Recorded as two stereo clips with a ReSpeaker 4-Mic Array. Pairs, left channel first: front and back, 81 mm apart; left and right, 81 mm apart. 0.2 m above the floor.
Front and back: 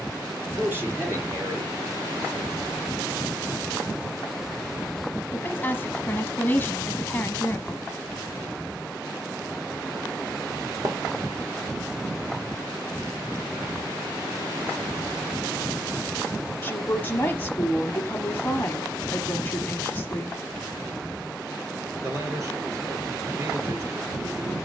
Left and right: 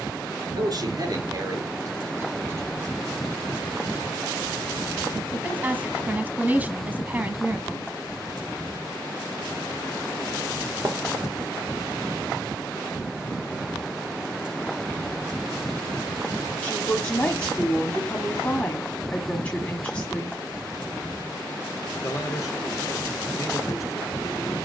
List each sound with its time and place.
0.5 s a man speaking: 120° right, 3.5 m; by 2.8 s 150° right, 4 m
5.3 s a woman speaking: 40° right, 1.4 m
10.8 s a splash: 145° right, 1.9 m
16.6 s a woman speaking: 35° left, 1.1 m
22.0 s a man speaking: 140° left, 3 m